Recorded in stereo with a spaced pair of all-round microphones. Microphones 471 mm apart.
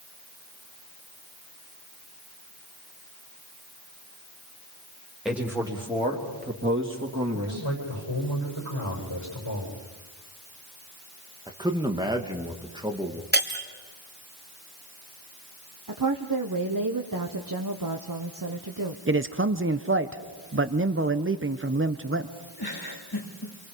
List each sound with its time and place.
5.2 s a man speaking: centre (ahead or behind), 2.5 m; by 7.7 s 35° right (ahead or behind), 3.5 m
7.3 s a man speaking: 55° left (ahead or behind), 8 m
11.5 s a man speaking: 10° right (ahead or behind), 1.8 m
13.3 s breaking glass: 20° right (ahead or behind), 2.0 m
15.9 s a woman speaking: 45° right (ahead or behind), 1.1 m
19.1 s a man speaking: 25° right (ahead or behind), 0.7 m
22.6 s a giggle: 50° left (ahead or behind), 3 m